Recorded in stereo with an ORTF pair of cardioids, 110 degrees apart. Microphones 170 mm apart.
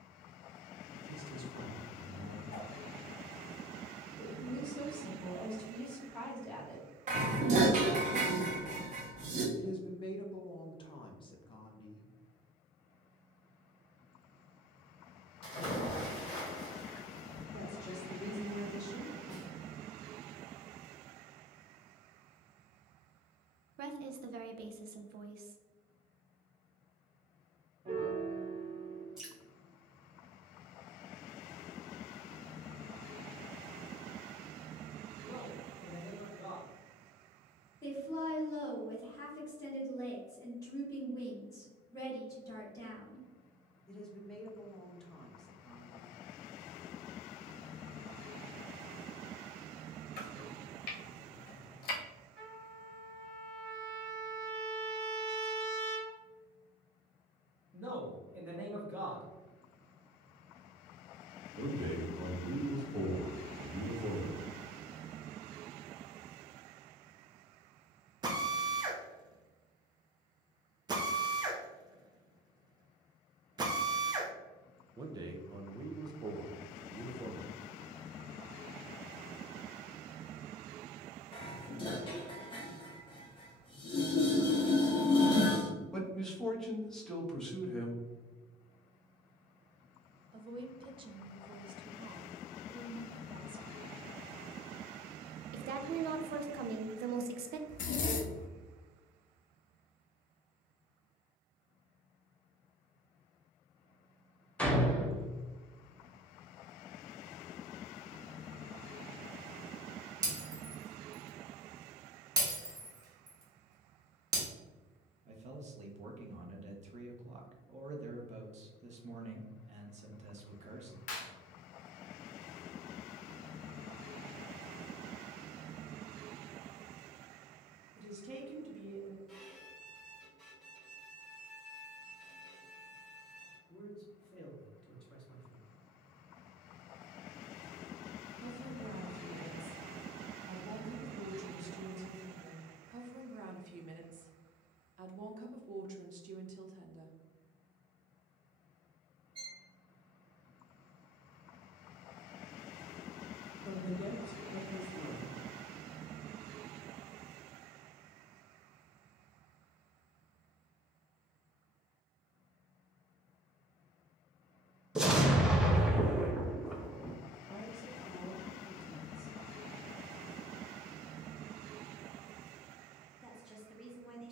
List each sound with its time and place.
0.9 s a man speaking: 65° right, 1.0 m
2.5 s a whoosh: 50° left, 0.7 m
4.2 s a woman speaking: 5° left, 2.0 m
7.1 s dishes clattering: 45° right, 1.0 m
9.6 s a woman speaking: 30° left, 0.5 m
15.4 s a splash: 35° left, 1.7 m
17.5 s a woman speaking: 20° left, 1.7 m
19.3 s a snare drum: 20° left, 1.3 m
23.8 s a woman speaking: 65° right, 0.6 m
27.9 s a piano: 35° right, 0.9 m
29.2 s dripping: 5° right, 1.4 m
35.2 s a man speaking: 25° left, 2.0 m
37.8 s a woman speaking: 20° left, 1.7 m
43.9 s a woman speaking: 5° left, 1.0 m
50.2 s chopping: 65° left, 1.0 m
52.4 s a trumpet: 5° left, 1.8 m
57.7 s a man speaking: 10° right, 1.5 m
61.6 s a man speaking: 25° right, 1.2 m
68.2 s a drill: 25° right, 0.7 m
75.0 s a man speaking: 25° right, 0.5 m
81.3 s dishes clattering: 30° left, 1.0 m
85.9 s a man speaking: 5° left, 1.1 m
90.3 s a woman speaking: 30° right, 0.6 m
95.5 s a woman speaking: 70° right, 0.5 m
97.7 s a zipper: 55° left, 0.6 m
104.6 s a door slam: 10° left, 0.9 m
110.2 s breaking glass: 25° right, 1.1 m
115.2 s a man speaking: 45° right, 0.9 m
121.1 s a clap: 55° left, 0.9 m
128.0 s a woman speaking: 40° right, 1.1 m
129.3 s a violin: straight ahead, 1.3 m
133.7 s a man speaking: 5° left, 1.7 m
138.4 s a woman speaking: 45° right, 1.1 m
142.9 s a woman speaking: 50° right, 0.7 m
149.3 s a violin: 30° right, 0.7 m
153.7 s a woman speaking: 30° left, 1.0 m
164.9 s an explosion: 5° right, 0.7 m
167.4 s a woman speaking: 15° left, 1.5 m
173.2 s a woman speaking: 5° right, 1.4 m